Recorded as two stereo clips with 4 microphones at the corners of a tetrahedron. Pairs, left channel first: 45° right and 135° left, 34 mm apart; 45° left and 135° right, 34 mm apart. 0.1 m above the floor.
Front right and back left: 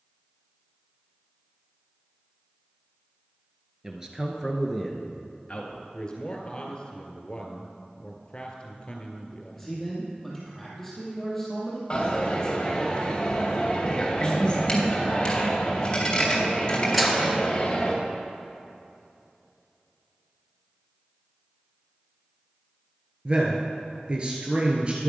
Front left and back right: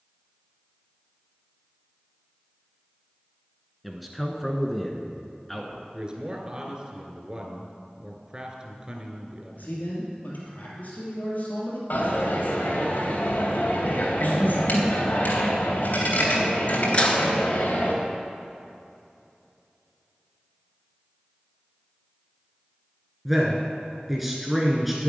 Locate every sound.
3.8 s a man speaking: 140° left, 1.1 m; by 5.9 s 10° right, 1.2 m
5.9 s a man speaking: 90° right, 1.4 m
9.6 s a man speaking: 35° left, 2.5 m
11.9 s a dropped coin: 20° left, 3 m
16.9 s dishes clattering: 45° left, 1.1 m
23.2 s a man speaking: 140° left, 1.2 m